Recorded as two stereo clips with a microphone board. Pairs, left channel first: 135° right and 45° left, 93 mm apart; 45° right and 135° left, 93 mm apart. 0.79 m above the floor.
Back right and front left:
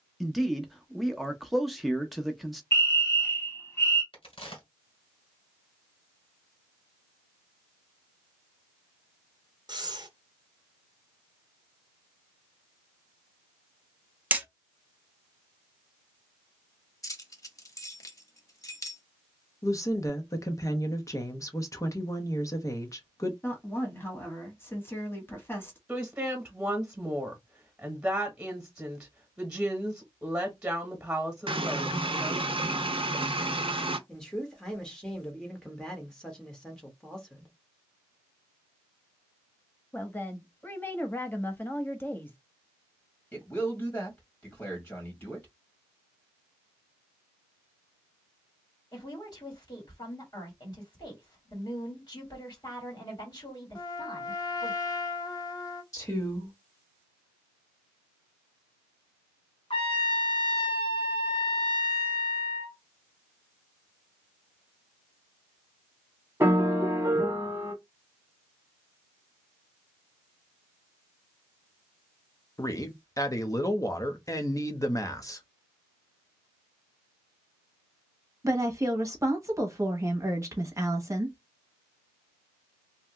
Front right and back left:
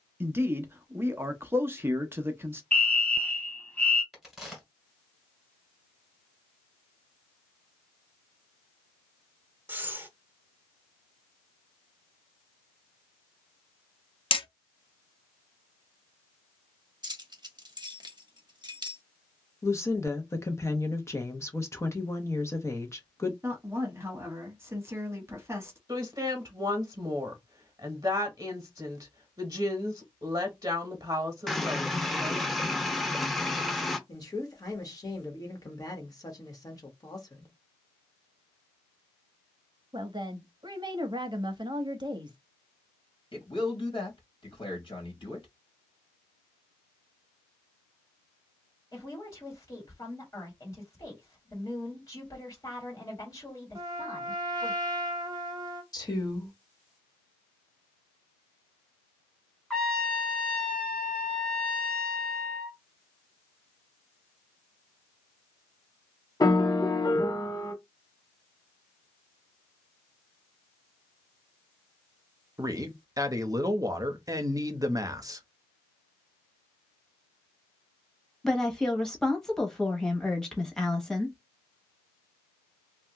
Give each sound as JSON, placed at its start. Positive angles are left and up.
{"t": 0.2, "sound": "a man speaking", "azimuth_deg": 135, "distance_m": 0.6}
{"t": 2.7, "sound": "a fire alarm", "azimuth_deg": -105, "distance_m": 1.5}
{"t": 4.1, "sound": "a crack", "azimuth_deg": -140, "distance_m": 1.7}
{"t": 9.7, "sound": "breathing", "azimuth_deg": 70, "distance_m": 0.6}
{"t": 14.3, "sound": "hammering", "azimuth_deg": -25, "distance_m": 0.6}
{"t": 17.0, "sound": "keys jangling", "azimuth_deg": 175, "distance_m": 0.7}
{"t": 19.6, "sound": "a woman speaking", "azimuth_deg": -95, "distance_m": 0.7}
{"t": 23.4, "sound": "a woman speaking", "azimuth_deg": 180, "distance_m": 1.1}
{"t": 25.9, "sound": "a woman speaking", "azimuth_deg": 115, "distance_m": 1.2}
{"t": 31.5, "sound": "a running tap", "azimuth_deg": 40, "distance_m": 0.5}
{"t": 34.1, "sound": "a man speaking", "azimuth_deg": -55, "distance_m": 1.3}
{"t": 39.9, "sound": "a woman speaking", "azimuth_deg": 160, "distance_m": 0.8}
{"t": 43.3, "sound": "a man speaking", "azimuth_deg": -75, "distance_m": 1.5}
{"t": 48.9, "sound": "a woman speaking", "azimuth_deg": -95, "distance_m": 1.9}
{"t": 53.8, "sound": "a trumpet", "azimuth_deg": 180, "distance_m": 0.7}
{"t": 55.9, "sound": "a woman speaking", "azimuth_deg": -85, "distance_m": 1.8}
{"t": 59.7, "sound": "a trumpet", "azimuth_deg": -130, "distance_m": 1.2}
{"t": 66.4, "sound": "a piano", "azimuth_deg": -10, "distance_m": 1.0}
{"t": 72.6, "sound": "a man speaking", "azimuth_deg": 180, "distance_m": 0.7}
{"t": 78.4, "sound": "a woman speaking", "azimuth_deg": 35, "distance_m": 1.1}